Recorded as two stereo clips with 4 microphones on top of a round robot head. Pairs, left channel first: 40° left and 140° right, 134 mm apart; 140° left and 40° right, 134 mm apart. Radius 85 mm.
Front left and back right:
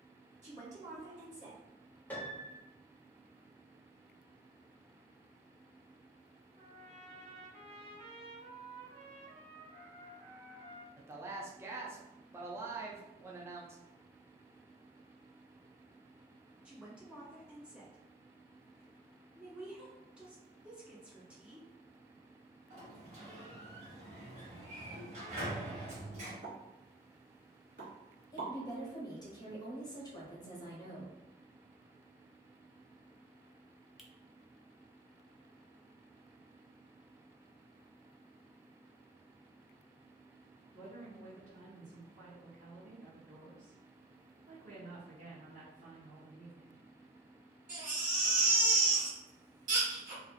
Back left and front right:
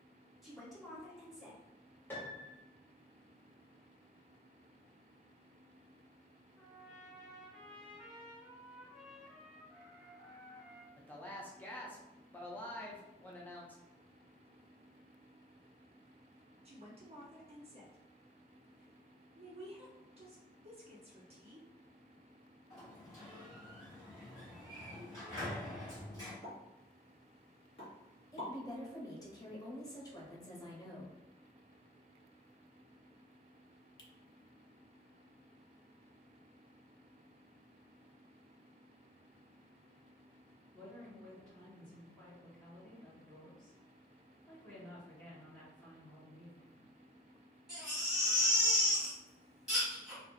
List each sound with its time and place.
0.4 s a woman speaking: 130° right, 1.8 m
2.1 s a piano: 95° left, 1.0 m
6.6 s a trumpet: 130° right, 1.0 m
11.0 s a woman speaking: 165° right, 0.6 m
16.6 s a woman speaking: 60° right, 1.2 m
22.7 s a sliding door: 160° right, 1.8 m
26.4 s a pop: 170° right, 1.3 m
28.3 s a woman speaking: 90° left, 1.2 m
34.0 s a finger snap: 130° left, 0.7 m
40.7 s a woman speaking: 135° right, 1.4 m
47.7 s a baby crying: 130° right, 1.6 m